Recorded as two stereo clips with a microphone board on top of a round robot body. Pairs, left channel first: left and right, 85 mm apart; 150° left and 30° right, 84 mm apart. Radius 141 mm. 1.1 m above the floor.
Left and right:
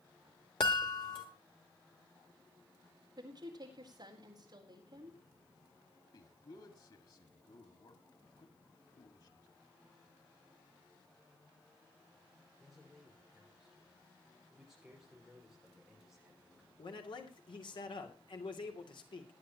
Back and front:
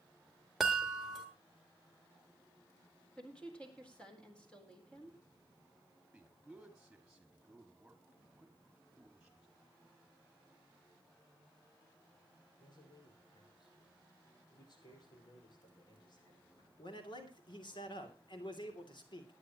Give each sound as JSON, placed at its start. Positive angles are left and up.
{"t": 0.6, "sound": "a chime", "azimuth_deg": 60, "distance_m": 1.0}
{"t": 3.2, "sound": "a woman speaking", "azimuth_deg": -130, "distance_m": 4.0}
{"t": 6.1, "sound": "a man speaking", "azimuth_deg": 55, "distance_m": 2.0}
{"t": 12.6, "sound": "a man speaking", "azimuth_deg": -175, "distance_m": 5.5}
{"t": 16.8, "sound": "a man speaking", "azimuth_deg": 120, "distance_m": 3.0}